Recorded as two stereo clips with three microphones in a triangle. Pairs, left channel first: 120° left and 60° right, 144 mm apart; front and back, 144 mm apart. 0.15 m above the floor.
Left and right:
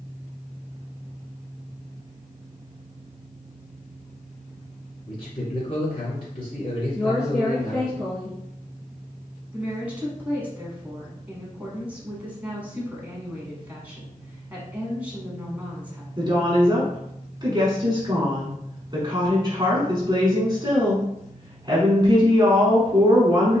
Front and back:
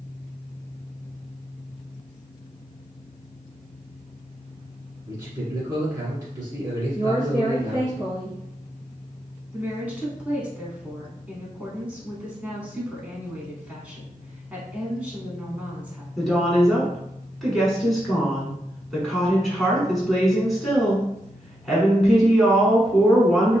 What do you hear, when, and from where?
5.1 s a man speaking: 135° left, 1.5 m
7.0 s a woman speaking: 155° right, 1.6 m
9.5 s a woman speaking: 115° right, 1.1 m
16.2 s a woman speaking: 90° right, 1.2 m